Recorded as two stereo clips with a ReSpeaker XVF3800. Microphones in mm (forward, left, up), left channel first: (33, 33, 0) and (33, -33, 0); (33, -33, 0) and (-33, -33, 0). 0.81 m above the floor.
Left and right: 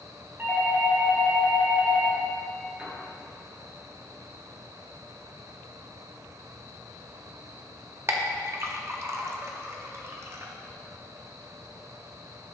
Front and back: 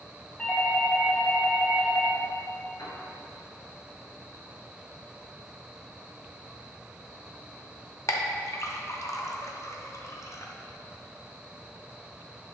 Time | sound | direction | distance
0.4 | a doorbell | 65° right | 1.4 m
2.8 | a piano | 20° right | 2 m
8.1 | a clink | 45° right | 0.7 m